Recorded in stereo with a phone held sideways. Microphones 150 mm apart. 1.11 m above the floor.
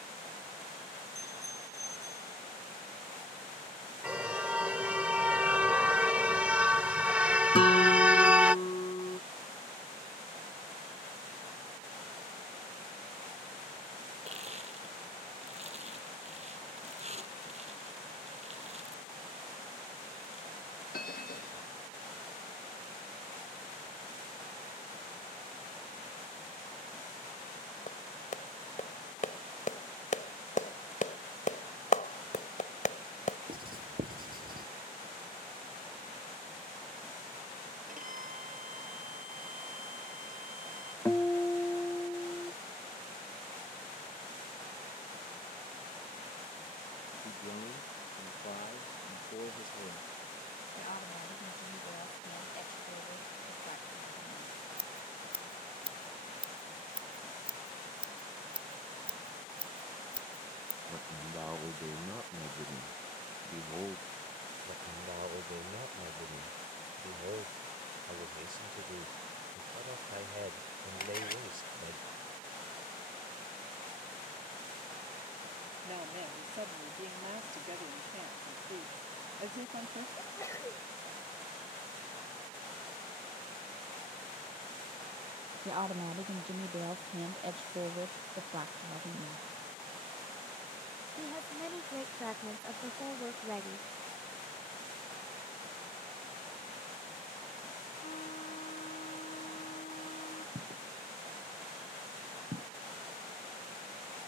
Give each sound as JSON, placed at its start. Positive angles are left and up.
{"t": 1.1, "sound": "a bicycle bell", "side_deg": 25}
{"t": 4.0, "sound": "a car horn", "side_deg": -10}
{"t": 7.5, "sound": "a guitar", "side_deg": 35}
{"t": 14.2, "sound": "crushing", "side_deg": -45}
{"t": 20.9, "sound": "a bell", "side_deg": 75}
{"t": 27.9, "sound": "a clap", "side_deg": 55}
{"t": 33.5, "sound": "writing", "side_deg": -65}
{"t": 37.9, "sound": "a violin", "side_deg": -55}
{"t": 41.0, "sound": "a guitar", "side_deg": 10}
{"t": 47.2, "sound": "a man speaking", "side_deg": 65}
{"t": 50.8, "sound": "a woman speaking", "side_deg": 55}
{"t": 54.8, "sound": "scissors", "side_deg": -35}
{"t": 60.9, "sound": "a man speaking", "side_deg": -10}
{"t": 64.7, "sound": "a man speaking", "side_deg": -65}
{"t": 71.0, "sound": "a camera shutter", "side_deg": 65}
{"t": 75.8, "sound": "a woman speaking", "side_deg": -50}
{"t": 80.2, "sound": "a sneeze", "side_deg": 20}
{"t": 85.7, "sound": "a woman speaking", "side_deg": -35}
{"t": 91.2, "sound": "a woman speaking", "side_deg": 0}
{"t": 98.0, "sound": "a trumpet", "side_deg": 50}
{"t": 100.5, "sound": "footsteps", "side_deg": -60}